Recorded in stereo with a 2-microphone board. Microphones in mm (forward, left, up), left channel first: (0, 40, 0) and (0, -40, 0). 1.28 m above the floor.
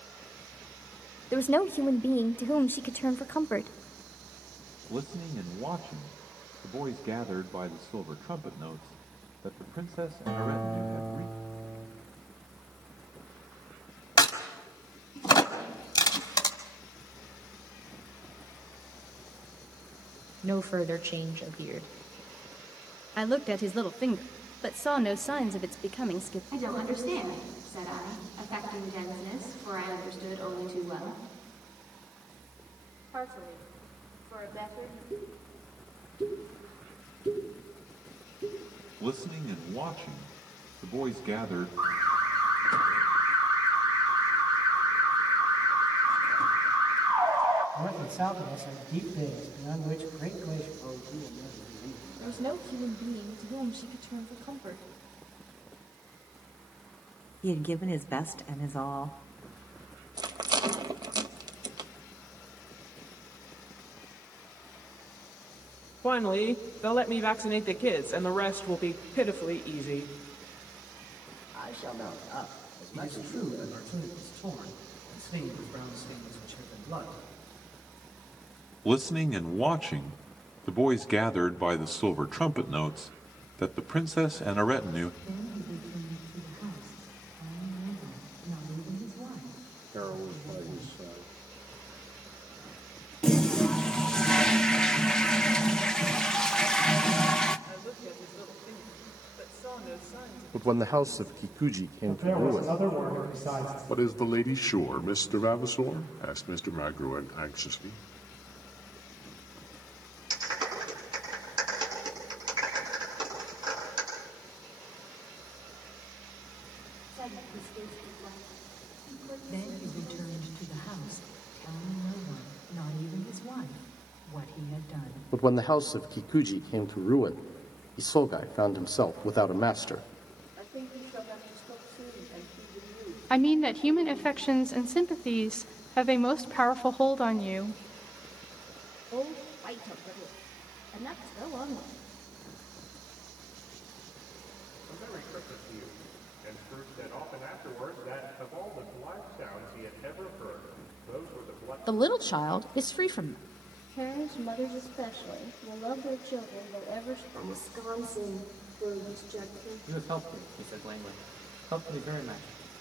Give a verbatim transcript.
There was no human being to whom she could turn for comfort. Listening and watching, the boys gathered by the silver trumpet notes that the princess and her retinue had reached. No further change appeared. I looked at his little finger, but saw no signs of its becoming skip. I don't understand, said I, affecting denseness, for I understood only too well. Partially, for a better... Listening and watching, the boys gathered... North and south of us are deep bays, beyond which great glaciers flow through and never be. There was no human being to whom she could turn for comfort. He had given his best and his all. Finally, they'll let me vaccinate the kids, and the rest will be pitifully easy. I shall mount up. It is true that our tunic is torn, and stained with brown stains which have been blood. Listening and watching, the boys gathered by the silver trumpet notes that the princess and a retinue... Carol was by his side. I looked at his little finger, but saw no signs. But when the house of Kikuji came to ruin... But is the lady sure, Mister Vavasor? Asked Mister Magruin anxiously. Then he returned to the house, telling no one, not even his wife, what he had done. But when the house of Kikuji came to ruin, Isogai found himself without a master. I think we shall have to stop soon and feed with you. I mean that human affections and sympathies have a most powerful hold on you. Oh, fight a little. And let's go on. A Merry Christmas to you. And Scrooge said often afterwards that of all the blithe sounds he had ever heard, those were the blithe... The little child is free from them. Parents, mothers especially, will love their children wherever from Wisconsin for this gently. You have helped me, he said lamely. Helped me very much.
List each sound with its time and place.
1.3 s a woman speaking: 30° left (ahead or behind), 0.5 m
4.9 s a man speaking: 60° right (ahead or behind), 0.9 m
10.3 s a guitar: 80° right, 5 m
14.2 s a crack: 65° left (ahead or behind), 1.8 m
20.4 s a woman speaking: 35° right (ahead or behind), 1.1 m
23.2 s a woman speaking: 5° left (ahead or behind), 0.7 m
26.5 s a woman speaking: 80° right, 9 m
33.1 s a woman speaking: 40° right (ahead or behind), 4.5 m
35.1 s a pop: 75° right (ahead or behind), 10 m
39.0 s a man speaking: 70° right (ahead or behind), 1.7 m
41.8 s an alarm: 80° right, 4 m
47.8 s a man speaking: 20° right (ahead or behind), 7.5 m
50.8 s a man speaking: 20° right (ahead or behind), 4 m
52.2 s a woman speaking: 80° right, 2.5 m
57.4 s a woman speaking: 25° left (ahead or behind), 0.6 m
60.2 s a rattle: 60° right (ahead or behind), 0.8 m
66.0 s a woman speaking: 25° left (ahead or behind), 1.3 m
71.5 s a man speaking: 20° right (ahead or behind), 4.5 m
72.9 s a man speaking: 65° right (ahead or behind), 7.5 m
78.8 s a man speaking: 5° right (ahead or behind), 0.6 m
85.2 s a woman speaking: 50° right (ahead or behind), 4 m
89.9 s a man speaking: 75° right (ahead or behind), 1.3 m
93.2 s a toilet flushing: 10° left (ahead or behind), 0.7 m
97.7 s a woman speaking: 25° right (ahead or behind), 6.5 m
100.5 s a man speaking: 45° right (ahead or behind), 0.6 m
102.1 s a man speaking: 80° right, 8 m
103.9 s a man speaking: 55° left (ahead or behind), 1.1 m
110.3 s a clap: 85° right, 10 m
117.1 s a woman speaking: 65° right (ahead or behind), 6 m
119.5 s a woman speaking: 25° left (ahead or behind), 3.5 m
125.3 s a man speaking: 60° left (ahead or behind), 0.8 m
130.6 s a woman speaking: 55° right (ahead or behind), 4 m
133.3 s a woman speaking: 10° left (ahead or behind), 0.6 m
139.1 s a woman speaking: 25° right (ahead or behind), 1.9 m
144.9 s a man speaking: 40° right (ahead or behind), 5.5 m
151.9 s a woman speaking: 70° left (ahead or behind), 0.6 m
154.0 s a woman speaking: 40° left (ahead or behind), 1.7 m
157.3 s a woman speaking: 55° right (ahead or behind), 3 m
159.9 s a man speaking: 90° right, 1.6 m